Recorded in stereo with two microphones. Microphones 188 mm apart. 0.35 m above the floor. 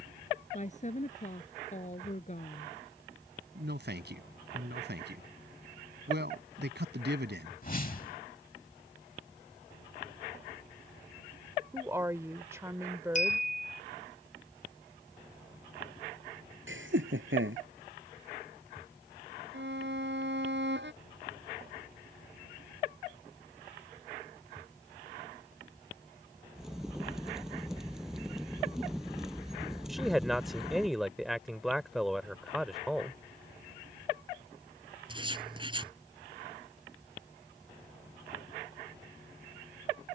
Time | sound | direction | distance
0.5 | a woman speaking | 35° left (ahead or behind) | ?
3.5 | a man speaking | 60° right (ahead or behind) | ?
7.6 | a whoosh | 45° left (ahead or behind) | ?
11.7 | a woman speaking | 15° right (ahead or behind) | ?
13.2 | a clink | 35° left (ahead or behind) | ?
16.7 | laughter | 80° right | ?
19.5 | a violin | 65° right (ahead or behind) | ?
26.6 | a crack | centre (ahead or behind) | ?
29.9 | a man speaking | centre (ahead or behind) | ?
35.1 | writing | 25° right (ahead or behind) | ?